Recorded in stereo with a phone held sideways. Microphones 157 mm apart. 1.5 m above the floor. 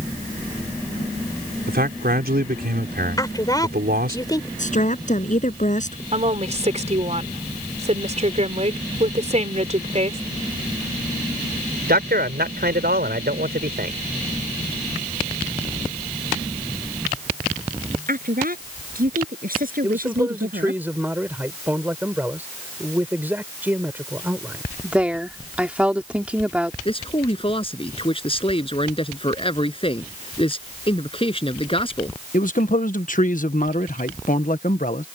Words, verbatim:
The fact gradually became apparent After that, that the lost... You think strapped on either breast? I'm only sixty-one, said Mister Grimwig, with the same rigid face. Doctor, I'm not kind at all, and I don't want to be thanked. After that, do you think that your sister wishes me to give her trees of moderate height formed like umbrellas, with exact geometrical outline. There, I fell to thinking about this holy philosophy to which the slaves were indebted for everything, this invocation of the gospel. It was composed of trees of moderate height formed like umbrellas,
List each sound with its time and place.
1.7 s a man speaking: 85° right
3.2 s a woman speaking: 25° left (ahead or behind)
4.6 s a woman speaking: 50° left (ahead or behind)
6.1 s a woman speaking: 45° right (ahead or behind)
11.9 s a man speaking: 85° right
18.1 s a woman speaking: 65° right (ahead or behind)
19.8 s a man speaking: 10° right (ahead or behind)
24.8 s a woman speaking: 10° right (ahead or behind)
26.9 s a man speaking: 35° left (ahead or behind)
32.3 s a man speaking: 55° left (ahead or behind)